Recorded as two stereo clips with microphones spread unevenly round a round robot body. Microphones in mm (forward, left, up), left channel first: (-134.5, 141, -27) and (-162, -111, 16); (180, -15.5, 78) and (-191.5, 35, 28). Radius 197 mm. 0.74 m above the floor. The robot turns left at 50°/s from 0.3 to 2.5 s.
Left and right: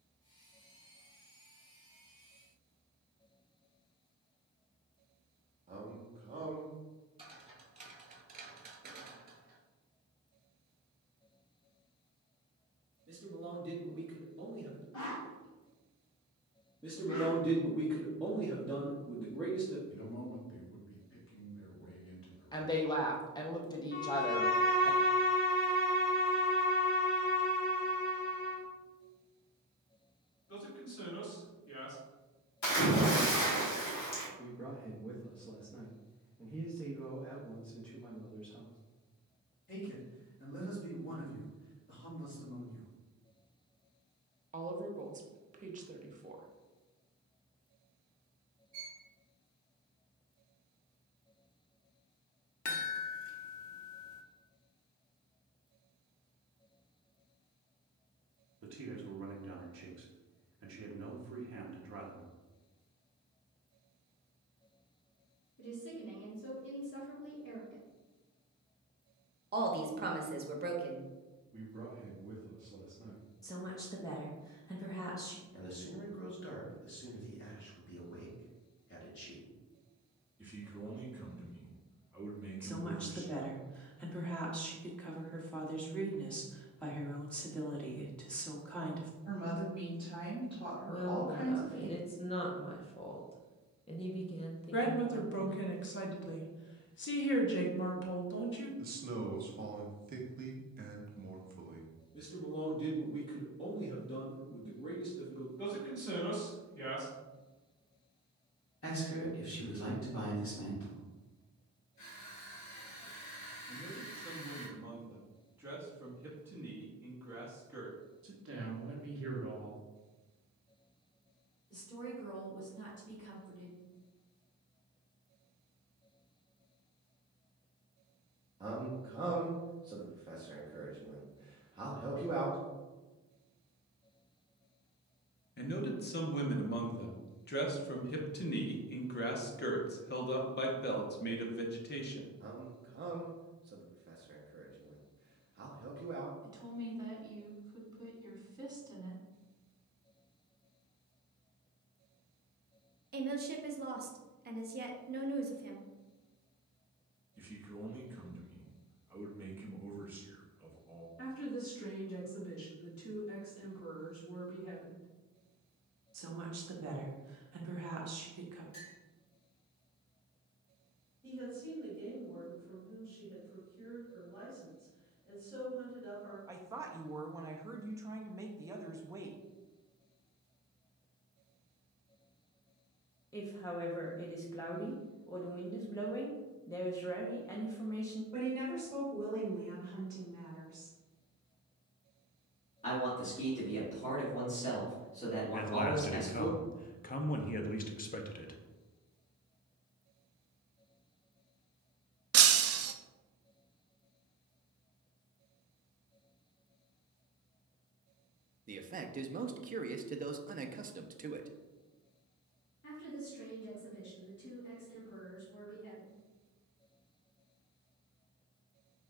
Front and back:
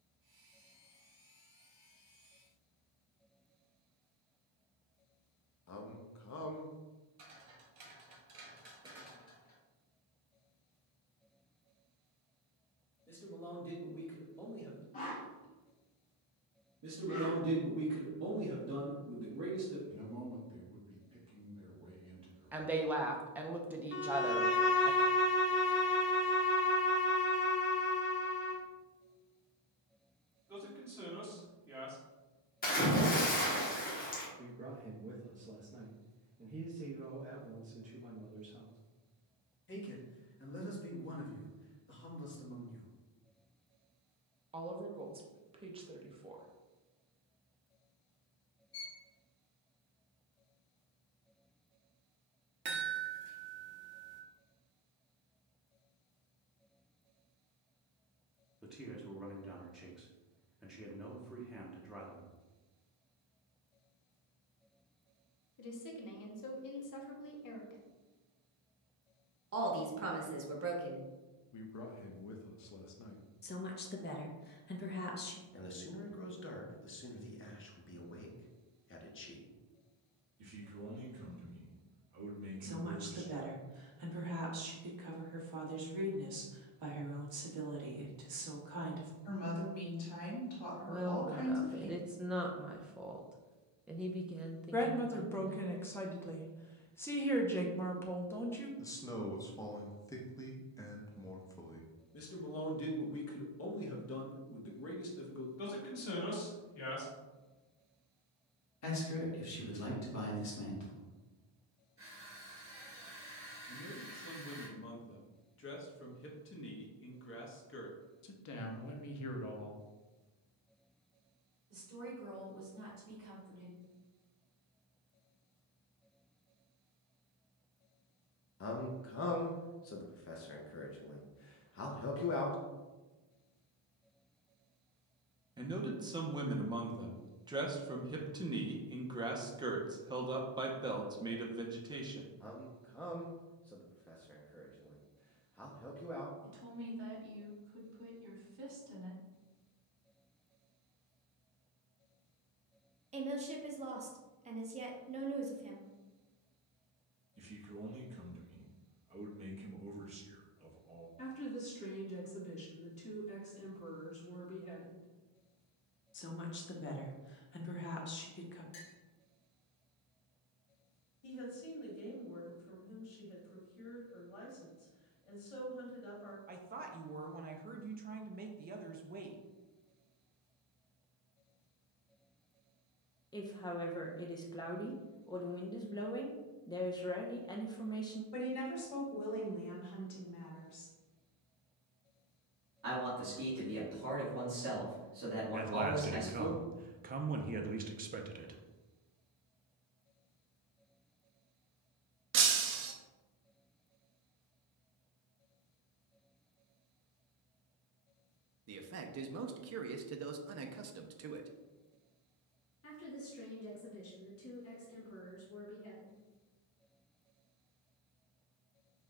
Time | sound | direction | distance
5.7 | a man speaking | 35° right | 0.7 m
7.2 | footsteps | 160° right | 1.7 m
13.1 | a man speaking | 100° right | 1.2 m
14.9 | a whoosh | 55° left | 1.3 m
16.8 | a man speaking | 160° left | 1.3 m
19.9 | a man speaking | 100° left | 1.1 m
22.5 | a woman speaking | 105° left | 0.5 m
23.9 | a violin | 50° left | 0.6 m
30.5 | a man speaking | 90° left | 2 m
32.6 | a splash | 60° left | 1.1 m
34.4 | a man speaking | 145° left | 0.8 m
39.7 | a man speaking | 55° left | 1.2 m
44.5 | a woman speaking | 145° right | 0.7 m
48.7 | a violin | 65° right | 0.9 m
52.6 | a chime | 110° left | 0.8 m
58.6 | a man speaking | 110° right | 0.7 m
65.6 | a woman speaking | 35° left | 0.9 m
69.5 | a woman speaking | 150° right | 1.1 m
71.5 | a man speaking | 35° right | 0.6 m
73.4 | a woman speaking | 45° left | 0.7 m
75.5 | a man speaking | 50° left | 0.9 m
80.4 | a man speaking | 175° left | 1.3 m
82.6 | a woman speaking | 165° left | 1.6 m
89.2 | a woman speaking | 15° left | 1.8 m
90.9 | a woman speaking | 100° left | 0.6 m
94.7 | a woman speaking | 80° left | 0.7 m
98.8 | a man speaking | 95° right | 0.7 m
102.1 | a man speaking | 35° left | 0.9 m
105.6 | a man speaking | straight ahead | 1.7 m
108.8 | a man speaking | 40° left | 1.6 m
112.0 | crushing | 90° left | 1.9 m
113.7 | a man speaking | 5° right | 0.9 m
118.2 | a man speaking | 50° right | 0.7 m
121.7 | a woman speaking | 135° left | 1.9 m
128.6 | a man speaking | 20° right | 0.6 m
135.6 | a man speaking | 105° left | 0.7 m
142.4 | a man speaking | 105° right | 0.6 m
146.4 | a woman speaking | 175° right | 2 m
153.1 | a woman speaking | 140° right | 0.7 m
157.4 | a man speaking | 170° left | 0.8 m
161.2 | a woman speaking | 65° left | 1.8 m
166.1 | a woman speaking | 70° right | 0.8 m
168.7 | a clink | 30° left | 1.6 m
171.2 | a woman speaking | 10° right | 1.7 m
176.5 | a woman speaking | straight behind | 0.5 m
183.3 | a woman speaking | 75° left | 0.6 m
188.3 | a woman speaking | 10° right | 1.8 m
192.8 | a man speaking | 140° left | 1.9 m
195.5 | a man speaking | 120° left | 0.5 m
202.3 | breaking glass | 135° right | 0.5 m
208.7 | a man speaking | 160° right | 0.6 m
212.8 | a woman speaking | 45° left | 1.1 m